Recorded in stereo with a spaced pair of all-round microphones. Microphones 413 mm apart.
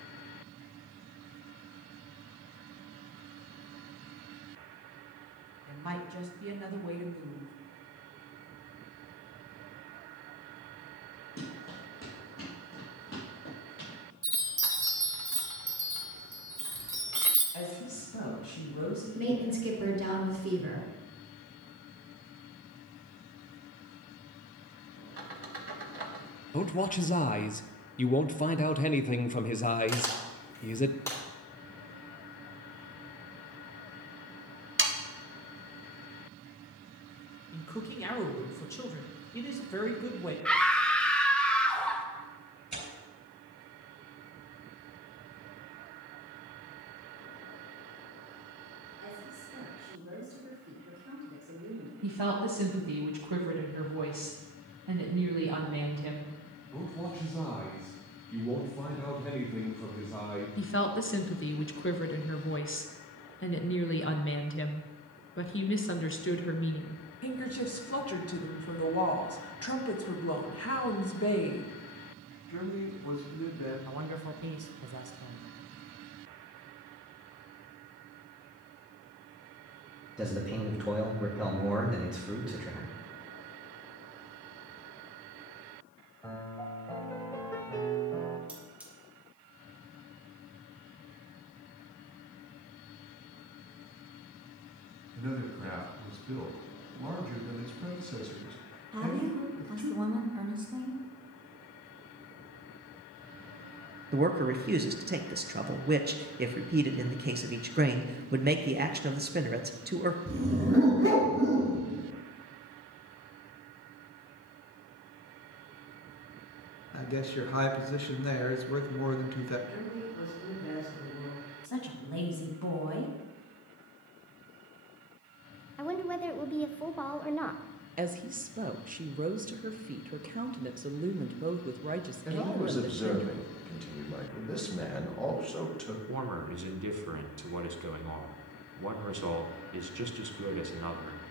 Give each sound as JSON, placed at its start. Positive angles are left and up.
{"t": 5.7, "sound": "a woman speaking", "side_deg": -60, "distance_m": 1.7}
{"t": 11.4, "sound": "running footsteps", "side_deg": 30, "distance_m": 4.5}
{"t": 14.2, "sound": "a chime", "side_deg": -45, "distance_m": 1.6}
{"t": 17.5, "sound": "a woman speaking", "side_deg": 80, "distance_m": 1.9}
{"t": 19.1, "sound": "a woman speaking", "side_deg": -35, "distance_m": 3.0}
{"t": 25.2, "sound": "a squeak", "side_deg": -70, "distance_m": 1.0}
{"t": 26.5, "sound": "a man speaking", "side_deg": 20, "distance_m": 0.5}
{"t": 29.9, "sound": "a crack", "side_deg": 5, "distance_m": 2.5}
{"t": 34.8, "sound": "sawing", "side_deg": -30, "distance_m": 0.8}
{"t": 37.5, "sound": "a man speaking", "side_deg": 5, "distance_m": 1.4}
{"t": 40.5, "sound": "a scream", "side_deg": 5, "distance_m": 0.9}
{"t": 42.7, "sound": "tearing paper", "side_deg": -25, "distance_m": 3.5}
{"t": 49.0, "sound": "a woman speaking", "side_deg": -35, "distance_m": 3.5}
{"t": 52.0, "sound": "a woman speaking", "side_deg": -70, "distance_m": 1.2}
{"t": 56.7, "sound": "a man speaking", "side_deg": 5, "distance_m": 1.6}
{"t": 60.6, "sound": "a woman speaking", "side_deg": 30, "distance_m": 0.9}
{"t": 67.2, "sound": "a woman speaking", "side_deg": 35, "distance_m": 1.1}
{"t": 72.5, "sound": "a man speaking", "side_deg": 70, "distance_m": 5.0}
{"t": 73.8, "sound": "a man speaking", "side_deg": -45, "distance_m": 0.9}
{"t": 80.2, "sound": "a man speaking", "side_deg": 0, "distance_m": 1.6}
{"t": 86.2, "sound": "a piano", "side_deg": 5, "distance_m": 1.8}
{"t": 88.5, "sound": "cutlery clinking", "side_deg": -5, "distance_m": 2.0}
{"t": 95.2, "sound": "a man speaking", "side_deg": -70, "distance_m": 2.0}
{"t": 98.9, "sound": "a woman speaking", "side_deg": -10, "distance_m": 1.8}
{"t": 104.1, "sound": "a man speaking", "side_deg": -25, "distance_m": 0.7}
{"t": 110.3, "sound": "a dog barking", "side_deg": -30, "distance_m": 3.5}
{"t": 116.9, "sound": "a man speaking", "side_deg": 40, "distance_m": 1.0}
{"t": 119.7, "sound": "a man speaking", "side_deg": 30, "distance_m": 4.0}
{"t": 121.6, "sound": "a woman speaking", "side_deg": 75, "distance_m": 2.0}
{"t": 125.8, "sound": "a woman speaking", "side_deg": 5, "distance_m": 0.6}
{"t": 128.0, "sound": "a woman speaking", "side_deg": -20, "distance_m": 0.6}
{"t": 132.2, "sound": "a man speaking", "side_deg": 0, "distance_m": 1.6}
{"t": 136.1, "sound": "a man speaking", "side_deg": -45, "distance_m": 1.0}